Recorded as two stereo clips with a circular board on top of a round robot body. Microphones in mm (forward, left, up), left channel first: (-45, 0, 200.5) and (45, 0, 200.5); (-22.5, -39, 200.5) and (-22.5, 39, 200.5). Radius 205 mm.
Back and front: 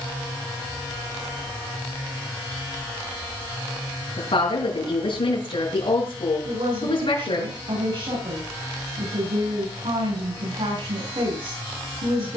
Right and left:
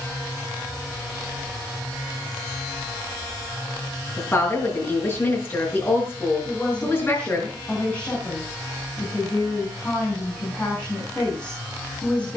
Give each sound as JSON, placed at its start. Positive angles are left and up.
{"t": 4.2, "sound": "a woman speaking", "azimuth_deg": -160, "distance_m": 6.0}
{"t": 6.5, "sound": "a woman speaking", "azimuth_deg": -15, "distance_m": 6.5}